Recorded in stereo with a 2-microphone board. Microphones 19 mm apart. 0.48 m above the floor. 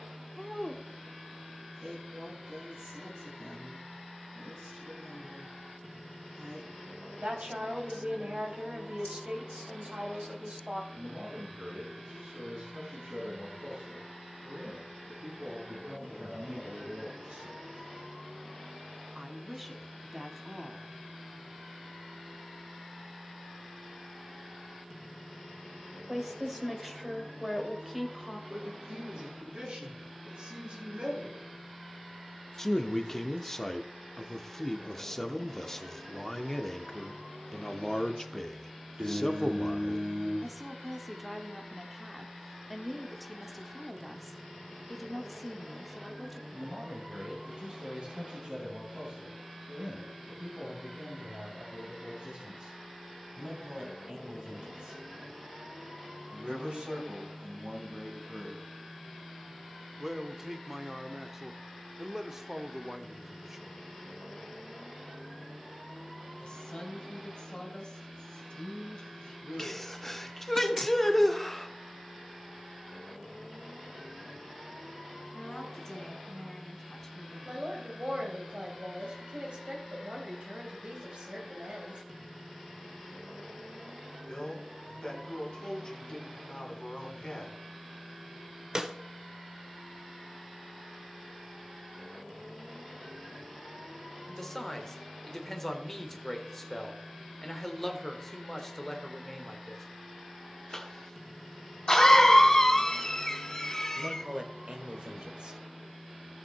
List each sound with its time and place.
0.4 s a woman speaking: 15° left (ahead or behind), 1.1 m; by 1.7 s 5° right (ahead or behind), 1.7 m
1.8 s a woman speaking: 35° right (ahead or behind), 5 m
7.2 s a woman speaking: 65° right (ahead or behind), 2.5 m
10.9 s a man speaking: 80° right, 5 m
16.1 s a man speaking: 65° right (ahead or behind), 4 m
19.1 s a woman speaking: 15° right (ahead or behind), 1.2 m
26.1 s a woman speaking: 10° right (ahead or behind), 1.8 m
28.5 s a man speaking: 75° right (ahead or behind), 7.5 m
32.6 s a man speaking: 15° left (ahead or behind), 0.7 m
39.0 s singing: 90° right, 5 m
40.4 s a woman speaking: 5° right (ahead or behind), 0.9 m
46.5 s a man speaking: 55° right (ahead or behind), 3.5 m
53.4 s a man speaking: 70° right (ahead or behind), 4 m
56.3 s a man speaking: 70° right (ahead or behind), 4 m
60.0 s a man speaking: 25° right (ahead or behind), 0.9 m
66.4 s a woman speaking: 50° left (ahead or behind), 3 m
69.6 s a sneeze: 10° left (ahead or behind), 0.8 m
75.3 s a woman speaking: 20° left (ahead or behind), 4 m
77.5 s a woman speaking: 60° right (ahead or behind), 2.5 m
84.3 s a man speaking: 50° left (ahead or behind), 3.5 m
88.8 s a snare drum: 35° right (ahead or behind), 1.1 m
94.3 s a man speaking: 15° left (ahead or behind), 1.6 m
100.7 s a cough: 25° left (ahead or behind), 1.0 m
104.0 s a man speaking: 60° right (ahead or behind), 1.5 m